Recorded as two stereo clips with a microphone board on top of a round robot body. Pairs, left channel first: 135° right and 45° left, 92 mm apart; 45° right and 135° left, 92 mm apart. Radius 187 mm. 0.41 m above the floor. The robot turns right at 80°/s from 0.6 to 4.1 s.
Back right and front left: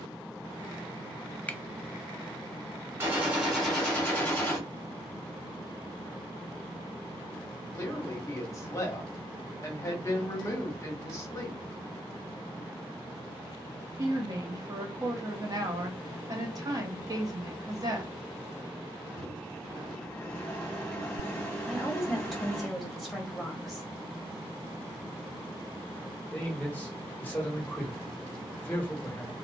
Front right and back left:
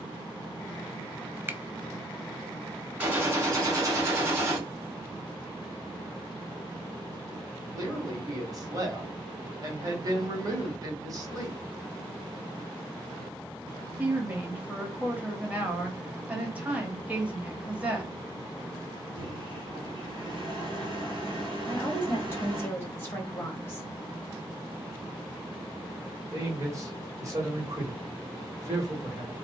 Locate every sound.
1.5 s a finger snap: 170° left, 0.5 m; by 1.6 s straight behind, 0.5 m
3.0 s a gunshot: 85° left, 1.5 m; by 4.6 s 175° left, 1.5 m
7.8 s a woman speaking: 175° left, 1.3 m
14.0 s a woman speaking: 65° left, 1.2 m
19.2 s a microwave: 155° left, 1.4 m
21.7 s a woman speaking: 40° right, 1.3 m
26.3 s a man speaking: 165° left, 1.6 m